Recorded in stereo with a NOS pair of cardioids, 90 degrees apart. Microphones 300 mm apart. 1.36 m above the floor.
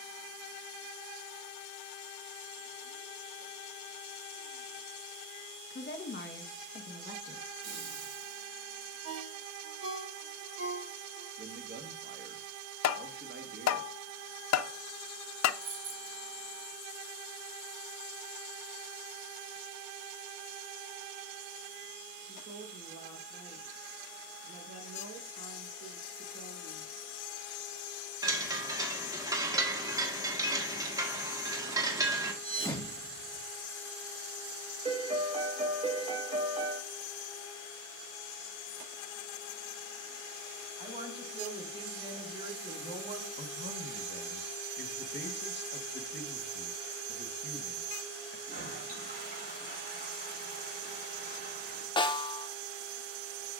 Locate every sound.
5.7 s a woman speaking: 35° left, 1.3 m
7.6 s laughter: 60° right, 2.5 m
9.0 s a ringtone: 50° right, 4 m
11.4 s a man speaking: 35° right, 1.5 m
12.8 s tapping: 60° left, 0.5 m
15.6 s keys jangling: 40° right, 1.4 m
22.3 s a woman speaking: 45° right, 3.5 m
28.2 s a chime: 10° right, 1.6 m
32.4 s a thud: 10° left, 4 m
34.9 s a piano: 20° right, 1.5 m
40.8 s a woman speaking: 15° right, 5 m
43.4 s a man speaking: 35° left, 1.2 m
48.5 s a toilet flushing: 30° right, 5 m
52.0 s a snare drum: 15° left, 0.8 m